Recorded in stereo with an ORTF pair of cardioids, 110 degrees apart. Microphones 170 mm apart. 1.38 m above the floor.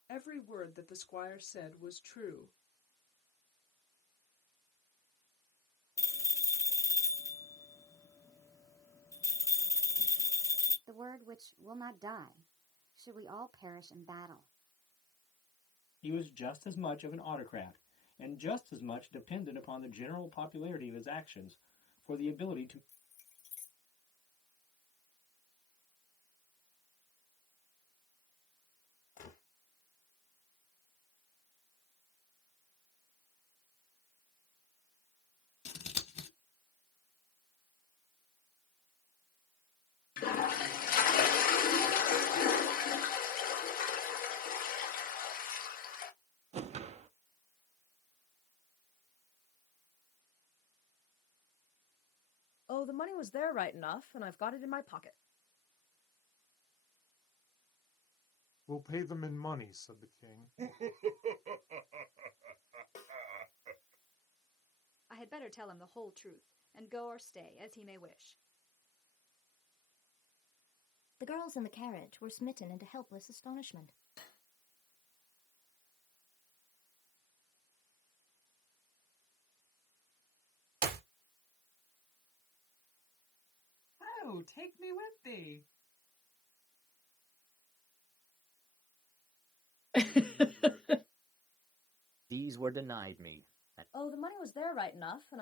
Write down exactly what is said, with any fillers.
Every word that the squire said was true. The word which will not die, should we all perish in battle. He was just as much of an autocrat, and just as much dependent upon the general popularity of his actions for the ability to Oh, the money was there right enough, and I've got it in my pocket. We'll pay them in money, said the king. I had better tell him the whole truth, and go or stay, as he may wish. The girls in the carriage were smitten into helpless astonishment. Oh, take me with thee. These were denied me. Oh, the money was there right enough, and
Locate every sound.
0.1 s a woman speaking: 65° left, 1.4 m
6.0 s a bell: 15° left, 0.7 m
10.9 s a woman speaking: 25° right, 0.7 m
16.0 s a man speaking: 45° left, 1.6 m
22.9 s keys jangling: 45° left, 0.9 m
29.2 s a gunshot: 50° left, 1.2 m
35.6 s scissors: 40° left, 1.4 m
40.2 s a toilet flushing: 55° left, 0.8 m
46.5 s a whoosh: 40° right, 0.5 m
52.7 s a woman speaking: 55° left, 0.5 m
58.7 s a man speaking: 20° left, 0.8 m
60.6 s laughter: 40° right, 1.0 m
63.0 s a snare drum: 45° left, 1.3 m
65.1 s a woman speaking: 5° left, 0.7 m
71.2 s a woman speaking: 50° left, 0.7 m
74.2 s cutlery clinking: 65° left, 1.4 m
80.8 s a clap: 60° right, 1.0 m
84.0 s a woman speaking: 20° left, 1.1 m
89.9 s a giggle: 5° left, 0.6 m
92.3 s a man speaking: 20° right, 0.5 m
93.9 s a woman speaking: 30° left, 1.2 m